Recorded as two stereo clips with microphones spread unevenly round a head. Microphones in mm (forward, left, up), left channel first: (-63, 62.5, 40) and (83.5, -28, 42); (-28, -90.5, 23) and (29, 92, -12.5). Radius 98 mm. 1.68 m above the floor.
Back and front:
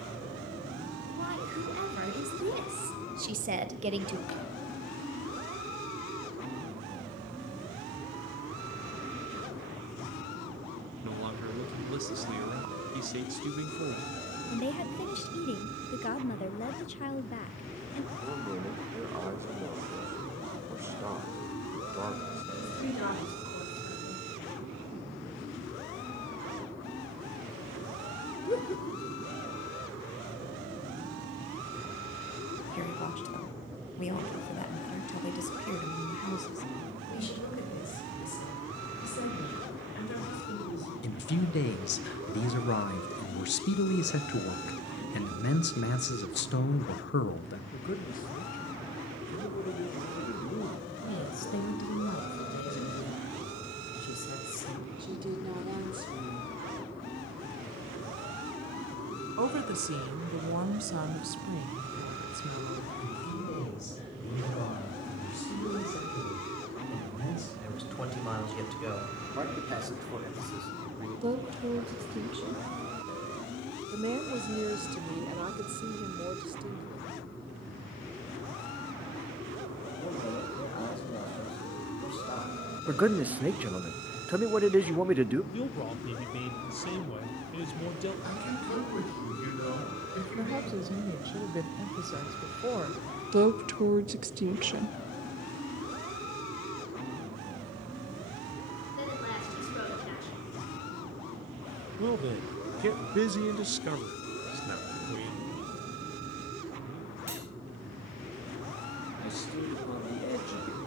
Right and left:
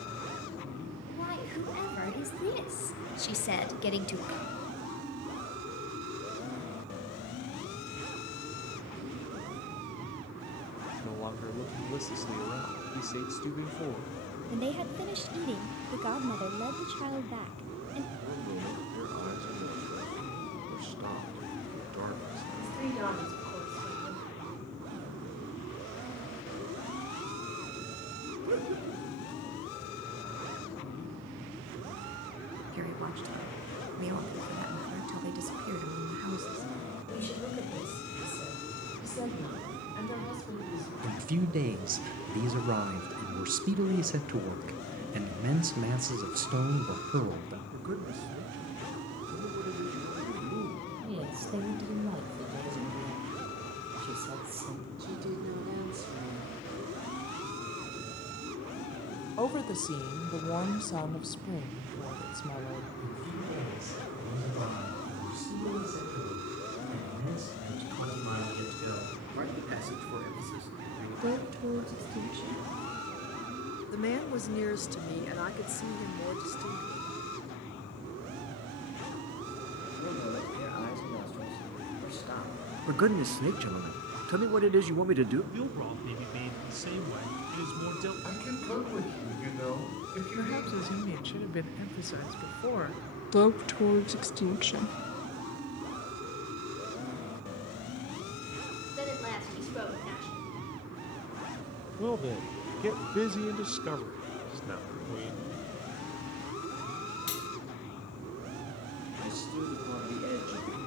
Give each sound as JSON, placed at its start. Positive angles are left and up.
{"t": 1.1, "sound": "a woman speaking", "azimuth_deg": -65, "distance_m": 2.5}
{"t": 4.3, "sound": "tapping", "azimuth_deg": 155, "distance_m": 7.5}
{"t": 11.0, "sound": "a man speaking", "azimuth_deg": -30, "distance_m": 0.9}
{"t": 14.5, "sound": "a woman speaking", "azimuth_deg": 130, "distance_m": 0.5}
{"t": 18.2, "sound": "a man speaking", "azimuth_deg": 45, "distance_m": 2.0}
{"t": 22.6, "sound": "a woman speaking", "azimuth_deg": 165, "distance_m": 8.0}
{"t": 28.4, "sound": "laughter", "azimuth_deg": 85, "distance_m": 1.6}
{"t": 32.7, "sound": "a woman speaking", "azimuth_deg": 100, "distance_m": 2.5}
{"t": 37.1, "sound": "a woman speaking", "azimuth_deg": 175, "distance_m": 6.5}
{"t": 39.0, "sound": "a woman speaking", "azimuth_deg": 180, "distance_m": 8.0}
{"t": 41.0, "sound": "a man speaking", "azimuth_deg": 125, "distance_m": 1.3}
{"t": 47.7, "sound": "a man speaking", "azimuth_deg": 105, "distance_m": 1.9}
{"t": 51.0, "sound": "a woman speaking", "azimuth_deg": 135, "distance_m": 2.5}
{"t": 55.0, "sound": "a woman speaking", "azimuth_deg": 30, "distance_m": 6.0}
{"t": 59.4, "sound": "a woman speaking", "azimuth_deg": -45, "distance_m": 1.1}
{"t": 63.0, "sound": "a man speaking", "azimuth_deg": 105, "distance_m": 7.5}
{"t": 67.6, "sound": "a man speaking", "azimuth_deg": 60, "distance_m": 6.0}
{"t": 69.3, "sound": "a man speaking", "azimuth_deg": 40, "distance_m": 3.5}
{"t": 71.2, "sound": "a woman speaking", "azimuth_deg": 25, "distance_m": 2.0}
{"t": 73.9, "sound": "a woman speaking", "azimuth_deg": -95, "distance_m": 0.6}
{"t": 80.0, "sound": "a man speaking", "azimuth_deg": -150, "distance_m": 4.0}
{"t": 82.9, "sound": "a man speaking", "azimuth_deg": 50, "distance_m": 0.8}
{"t": 85.5, "sound": "a man speaking", "azimuth_deg": 90, "distance_m": 0.7}
{"t": 88.2, "sound": "a man speaking", "azimuth_deg": 170, "distance_m": 6.5}
{"t": 90.4, "sound": "a woman speaking", "azimuth_deg": -105, "distance_m": 1.1}
{"t": 93.3, "sound": "a woman speaking", "azimuth_deg": -80, "distance_m": 0.6}
{"t": 99.0, "sound": "a woman speaking", "azimuth_deg": 165, "distance_m": 6.0}
{"t": 102.0, "sound": "a man speaking", "azimuth_deg": -10, "distance_m": 0.5}
{"t": 107.3, "sound": "cutlery clinking", "azimuth_deg": -110, "distance_m": 1.8}
{"t": 109.2, "sound": "a man speaking", "azimuth_deg": 120, "distance_m": 2.5}